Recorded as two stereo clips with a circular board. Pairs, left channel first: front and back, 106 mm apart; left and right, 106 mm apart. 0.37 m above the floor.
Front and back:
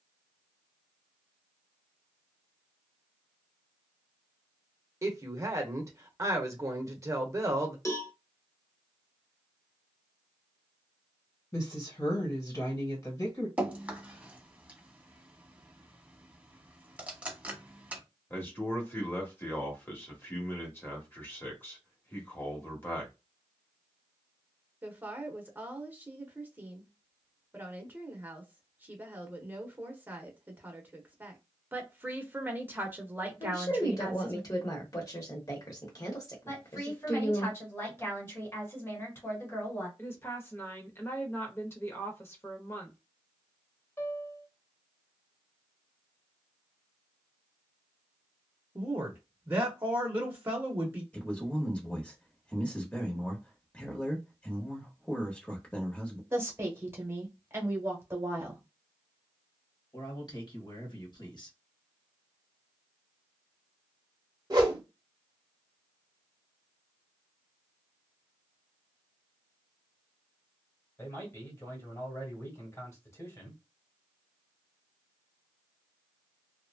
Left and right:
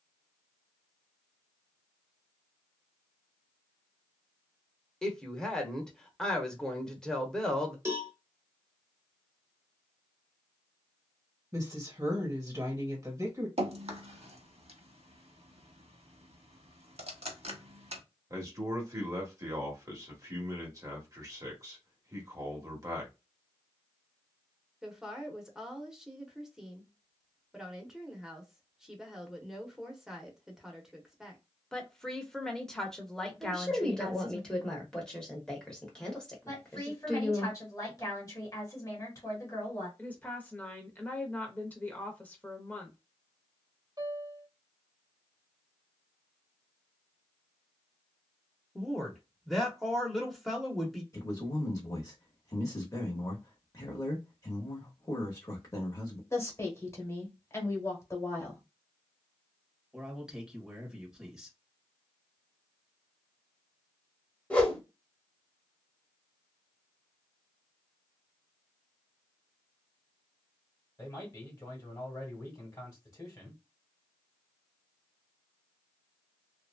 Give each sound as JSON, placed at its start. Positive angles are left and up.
{"t": 5.0, "sound": "a woman speaking", "azimuth_deg": 165, "distance_m": 0.9}
{"t": 7.8, "sound": "a cowbell", "azimuth_deg": -40, "distance_m": 0.8}
{"t": 11.5, "sound": "a woman speaking", "azimuth_deg": -45, "distance_m": 1.9}
{"t": 13.6, "sound": "dripping", "azimuth_deg": -105, "distance_m": 0.7}
{"t": 18.3, "sound": "a man speaking", "azimuth_deg": -55, "distance_m": 1.4}
{"t": 24.8, "sound": "a woman speaking", "azimuth_deg": -165, "distance_m": 0.9}
{"t": 31.7, "sound": "a woman speaking", "azimuth_deg": 165, "distance_m": 0.8}
{"t": 33.4, "sound": "a woman speaking", "azimuth_deg": 10, "distance_m": 0.9}
{"t": 36.5, "sound": "a woman speaking", "azimuth_deg": 55, "distance_m": 1.8}
{"t": 40.0, "sound": "a woman speaking", "azimuth_deg": 35, "distance_m": 0.9}
{"t": 44.0, "sound": "a piano", "azimuth_deg": -55, "distance_m": 1.7}
{"t": 48.8, "sound": "a man speaking", "azimuth_deg": 175, "distance_m": 0.9}
{"t": 51.1, "sound": "a man speaking", "azimuth_deg": 70, "distance_m": 0.9}
{"t": 56.3, "sound": "a woman speaking", "azimuth_deg": 130, "distance_m": 1.3}
{"t": 59.9, "sound": "a man speaking", "azimuth_deg": -10, "distance_m": 1.3}
{"t": 64.5, "sound": "a whoosh", "azimuth_deg": 160, "distance_m": 1.0}
{"t": 71.0, "sound": "a man speaking", "azimuth_deg": 50, "distance_m": 1.6}